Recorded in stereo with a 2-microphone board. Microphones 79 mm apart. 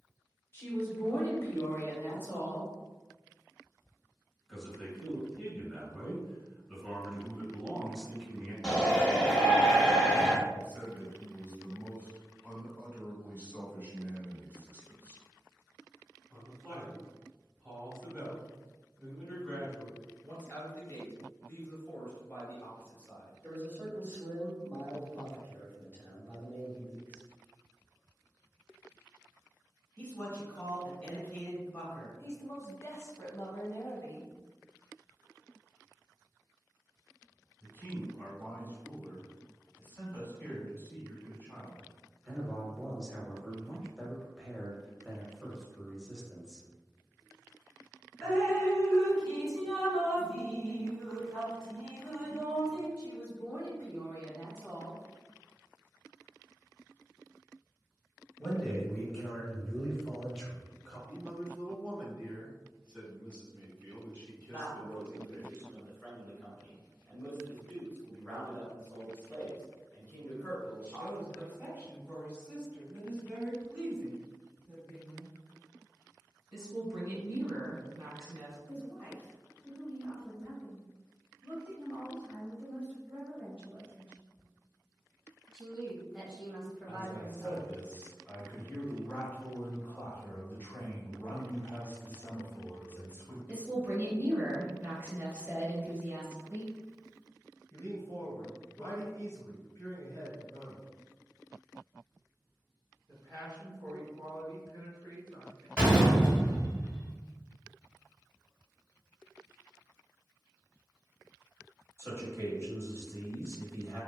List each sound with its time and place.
0.5 s a woman speaking: 25° left (ahead or behind), 0.9 m
4.5 s a man speaking: 5° right (ahead or behind), 1.5 m
8.6 s a shout: 10° left (ahead or behind), 0.9 m
10.6 s a man speaking: 25° right (ahead or behind), 1.3 m
16.3 s a man speaking: 5° right (ahead or behind), 1.1 m
20.2 s a man speaking: 25° left (ahead or behind), 1.1 m
23.4 s a man speaking: 25° right (ahead or behind), 1.5 m
30.0 s a man speaking: 20° left (ahead or behind), 1.2 m
32.2 s a woman speaking: 40° left (ahead or behind), 1.1 m
37.6 s a man speaking: 25° right (ahead or behind), 1.5 m
42.2 s a man speaking: 5° right (ahead or behind), 0.9 m
48.2 s dripping: centre (ahead or behind), 1.5 m
53.0 s a woman speaking: 30° right (ahead or behind), 2.0 m
58.4 s a man speaking: centre (ahead or behind), 1.6 m
61.1 s a man speaking: 20° right (ahead or behind), 1.7 m
64.5 s a man speaking: 20° left (ahead or behind), 1.5 m
70.7 s a woman speaking: 25° right (ahead or behind), 1.6 m
76.5 s a woman speaking: 40° right (ahead or behind), 1.8 m
78.7 s a woman speaking: 15° right (ahead or behind), 1.3 m
85.5 s a woman speaking: 10° right (ahead or behind), 1.2 m
86.9 s a man speaking: 20° left (ahead or behind), 1.0 m
93.5 s a woman speaking: 20° right (ahead or behind), 1.2 m
97.7 s a man speaking: 35° left (ahead or behind), 1.3 m
103.1 s a man speaking: 45° right (ahead or behind), 1.8 m
105.8 s a door slam: 15° right (ahead or behind), 1.3 m
112.0 s a man speaking: 30° right (ahead or behind), 1.1 m